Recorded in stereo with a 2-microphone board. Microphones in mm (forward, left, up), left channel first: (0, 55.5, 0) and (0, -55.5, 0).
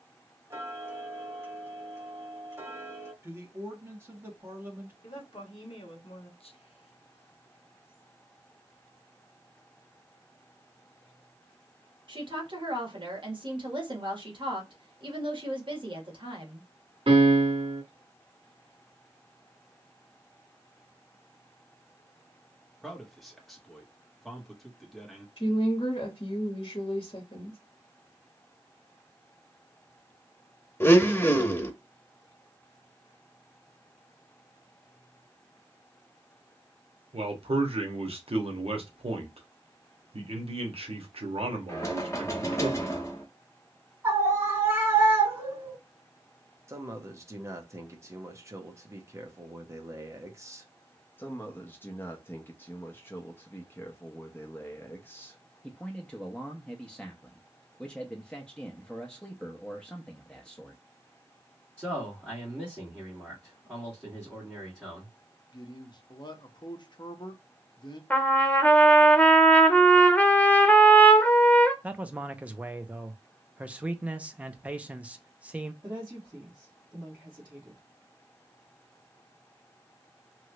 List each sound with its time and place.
0.5 s ticking: 20° right (ahead or behind), 0.9 m
3.2 s a man speaking: 20° right (ahead or behind), 1.3 m
5.0 s a woman speaking: 55° left (ahead or behind), 1.6 m
6.4 s whispering: 60° left (ahead or behind), 0.8 m
12.1 s a woman speaking: 50° right (ahead or behind), 1.3 m
17.1 s a piano: 60° right (ahead or behind), 1.7 m
22.8 s a man speaking: centre (ahead or behind), 1.1 m
25.4 s a woman speaking: 45° left (ahead or behind), 1.1 m
30.8 s a blender: 20° left (ahead or behind), 0.7 m
37.1 s a man speaking: 60° right (ahead or behind), 1.0 m
41.7 s knocking: 25° left (ahead or behind), 0.7 m
44.0 s a scream: 20° right (ahead or behind), 2.5 m
46.7 s a man speaking: 25° right (ahead or behind), 0.8 m
51.2 s a man speaking: 20° left (ahead or behind), 0.6 m
55.6 s a man speaking: 10° left (ahead or behind), 0.5 m
61.8 s a man speaking: 10° right (ahead or behind), 1.7 m
65.5 s a man speaking: 40° left (ahead or behind), 0.8 m
68.1 s a trumpet: 15° left (ahead or behind), 0.6 m
71.8 s a man speaking: 10° right (ahead or behind), 0.5 m
75.8 s a woman speaking: 15° right (ahead or behind), 1.6 m